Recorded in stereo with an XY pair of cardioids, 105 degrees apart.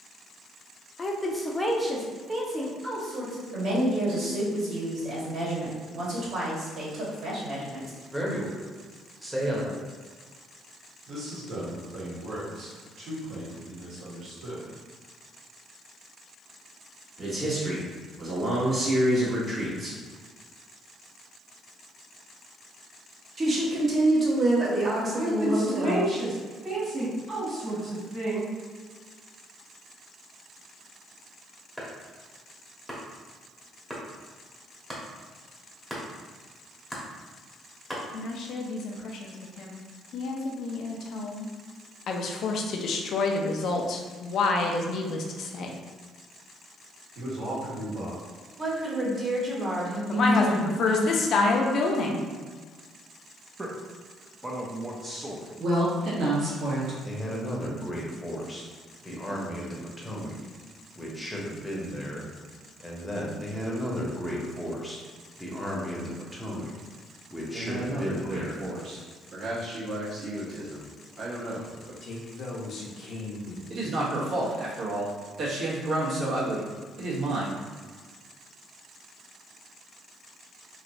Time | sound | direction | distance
1.0 | a woman speaking | 30° left | 0.5 m
3.5 | a woman speaking | 60° right | 1.6 m
8.1 | a man speaking | 10° right | 1.0 m
11.1 | a man speaking | 65° right | 1.6 m
17.2 | a man speaking | 25° right | 1.6 m
23.4 | a woman speaking | 40° right | 1.0 m
25.1 | a woman speaking | 35° right | 1.9 m
31.8 | chopping | 5° right | 1.0 m
38.1 | a woman speaking | 70° left | 0.6 m
42.1 | a woman speaking | 60° left | 0.5 m
47.1 | a man speaking | 65° right | 1.6 m
48.6 | a woman speaking | 35° right | 1.3 m
50.1 | a woman speaking | 60° left | 0.7 m
53.6 | a man speaking | 20° right | 0.6 m
55.6 | a woman speaking | 60° right | 1.4 m
57.0 | a man speaking | 10° left | 0.9 m
63.4 | a man speaking | 5° right | 0.8 m
67.5 | a man speaking | 65° right | 1.1 m
69.3 | a man speaking | 50° right | 1.3 m
72.0 | a man speaking | 60° left | 0.8 m
73.7 | a man speaking | 65° right | 1.2 m